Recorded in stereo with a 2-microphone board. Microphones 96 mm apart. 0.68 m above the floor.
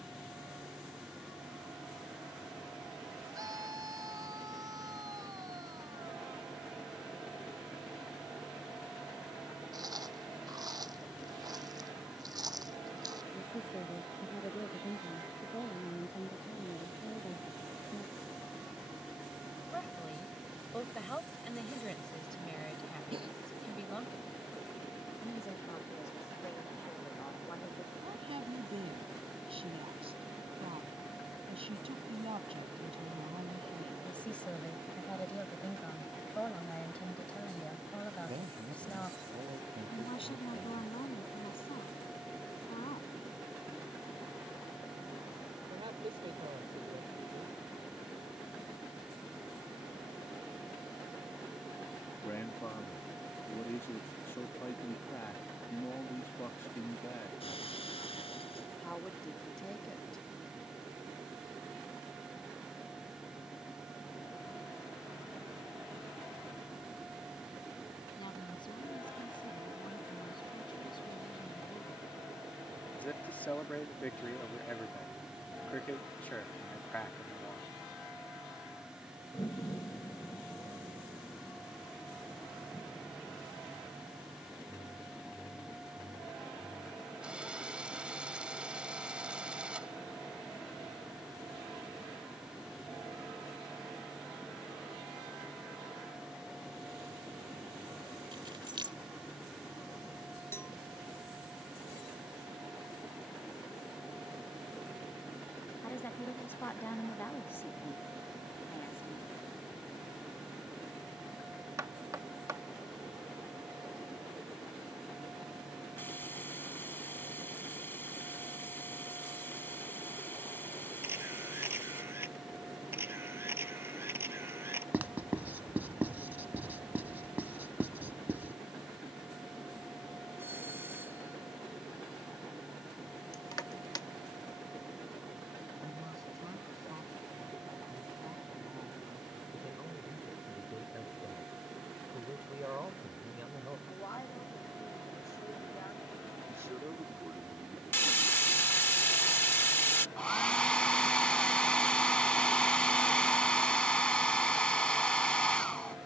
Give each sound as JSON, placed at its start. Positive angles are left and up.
{"t": 3.3, "sound": "a scream", "side_deg": -40}
{"t": 9.7, "sound": "chewing", "side_deg": -45}
{"t": 13.3, "sound": "a woman speaking", "side_deg": 20}
{"t": 19.7, "sound": "a woman speaking", "side_deg": 5}
{"t": 23.1, "sound": "a gasp", "side_deg": -70}
{"t": 25.2, "sound": "a woman speaking", "side_deg": 30}
{"t": 28.0, "sound": "a woman speaking", "side_deg": -80}
{"t": 34.0, "sound": "a woman speaking", "side_deg": 10}
{"t": 38.1, "sound": "a man speaking", "side_deg": -80}
{"t": 39.9, "sound": "a woman speaking", "side_deg": 75}
{"t": 45.7, "sound": "a man speaking", "side_deg": -70}
{"t": 52.2, "sound": "a man speaking", "side_deg": 25}
{"t": 57.4, "sound": "breaking glass", "side_deg": 85}
{"t": 58.8, "sound": "a woman speaking", "side_deg": 10}
{"t": 68.2, "sound": "a woman speaking", "side_deg": 55}
{"t": 73.0, "sound": "a man speaking", "side_deg": 15}
{"t": 79.3, "sound": "a door slam", "side_deg": 35}
{"t": 84.7, "sound": "a whoosh", "side_deg": 45}
{"t": 87.2, "sound": "a drill", "side_deg": -10}
{"t": 98.3, "sound": "keys jangling", "side_deg": -60}
{"t": 100.5, "sound": "a cowbell", "side_deg": 25}
{"t": 105.8, "sound": "a woman speaking", "side_deg": 25}
{"t": 111.8, "sound": "knocking", "side_deg": -30}
{"t": 116.0, "sound": "frying", "side_deg": 20}
{"t": 121.0, "sound": "a camera shutter", "side_deg": -25}
{"t": 124.9, "sound": "writing", "side_deg": -20}
{"t": 130.4, "sound": "a doorbell", "side_deg": -25}
{"t": 133.3, "sound": "crushing", "side_deg": 45}
{"t": 135.8, "sound": "a man speaking", "side_deg": -40}
{"t": 139.5, "sound": "a man speaking", "side_deg": -20}
{"t": 143.9, "sound": "a woman speaking", "side_deg": 35}
{"t": 146.5, "sound": "a man speaking", "side_deg": -25}
{"t": 147.9, "sound": "frying", "side_deg": 25}
{"t": 150.2, "sound": "a hair dryer", "side_deg": 10}